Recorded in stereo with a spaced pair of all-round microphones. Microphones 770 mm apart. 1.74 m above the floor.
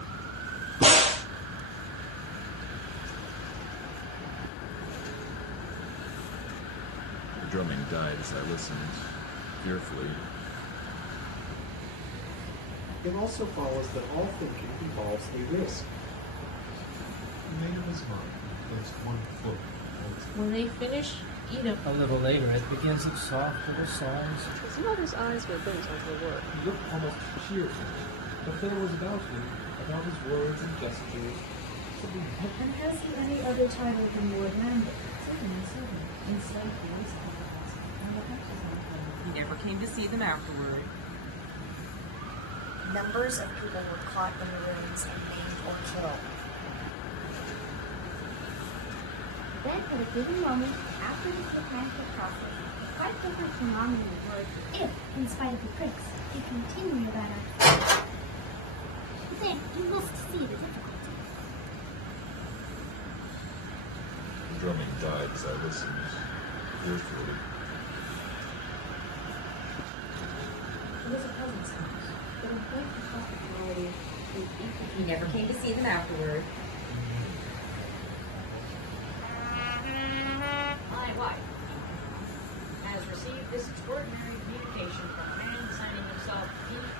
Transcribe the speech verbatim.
The drumming died as I listened, fearfully. It also follows that all thinking involves a risk. He made up his mind and placed one foot. When they finish, Edith. A little later, it begins its soft little songs. His mother's eyes were bent on her work. He looked almost cheerful, but there was about him, about his words and gestures, something. And has he any other title than Lord Lambeth? Certainly, certainly. In some place, he never came to see them afterward. Numbers of people were caught in the ruins and maimed or killed. Then, for a given moment, after this mechanical process, quite different from longing the word, if, in spite of the pricks, he continue about our then you must see the difficulty. The drumming died as I listened, fearfully. It was a peasant's house, but in point of hospitality, he never came to see them afterward. Has received this extraordinary communication from a man signing himself P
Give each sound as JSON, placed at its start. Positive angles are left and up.
{"t": 0.8, "sound": "a crack", "side_deg": -10, "distance_m": 1.0}
{"t": 7.4, "sound": "a man speaking", "side_deg": 20, "distance_m": 0.6}
{"t": 13.0, "sound": "a man speaking", "side_deg": -25, "distance_m": 5.0}
{"t": 17.5, "sound": "a man speaking", "side_deg": 35, "distance_m": 2.5}
{"t": 20.4, "sound": "a woman speaking", "side_deg": 0, "distance_m": 1.8}
{"t": 21.8, "sound": "a man speaking", "side_deg": -40, "distance_m": 1.2}
{"t": 24.6, "sound": "a woman speaking", "side_deg": -70, "distance_m": 0.7}
{"t": 26.5, "sound": "a man speaking", "side_deg": 10, "distance_m": 1.9}
{"t": 32.6, "sound": "a woman speaking", "side_deg": -45, "distance_m": 3.0}
{"t": 35.2, "sound": "a woman speaking", "side_deg": -30, "distance_m": 1.5}
{"t": 39.2, "sound": "a woman speaking", "side_deg": -30, "distance_m": 0.6}
{"t": 42.8, "sound": "a woman speaking", "side_deg": -45, "distance_m": 1.2}
{"t": 49.6, "sound": "a woman speaking", "side_deg": -45, "distance_m": 0.9}
{"t": 54.7, "sound": "a woman speaking", "side_deg": -20, "distance_m": 2.5}
{"t": 57.6, "sound": "a door slam", "side_deg": -35, "distance_m": 6.0}
{"t": 59.3, "sound": "a woman speaking", "side_deg": -25, "distance_m": 0.7}
{"t": 64.5, "sound": "a man speaking", "side_deg": 55, "distance_m": 2.5}
{"t": 71.0, "sound": "a woman speaking", "side_deg": -20, "distance_m": 6.0}
{"t": 75.0, "sound": "a woman speaking", "side_deg": 30, "distance_m": 1.9}
{"t": 76.9, "sound": "a man speaking", "side_deg": -35, "distance_m": 1.3}
{"t": 79.2, "sound": "a trumpet", "side_deg": 15, "distance_m": 0.9}
{"t": 80.8, "sound": "a man speaking", "side_deg": -20, "distance_m": 5.5}